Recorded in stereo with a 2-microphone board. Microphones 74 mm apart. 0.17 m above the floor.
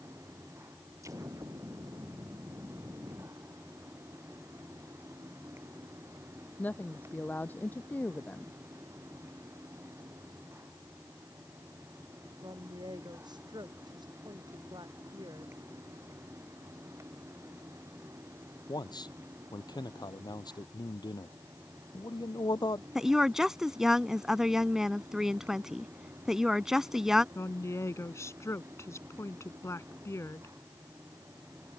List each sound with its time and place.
1.0 s an explosion: 45° right (ahead or behind)
6.6 s a woman speaking: 25° left (ahead or behind)
12.4 s a woman speaking: 80° right
18.7 s a man speaking: 70° left (ahead or behind)
22.9 s a woman speaking: 5° right (ahead or behind)
27.4 s a woman speaking: 40° left (ahead or behind)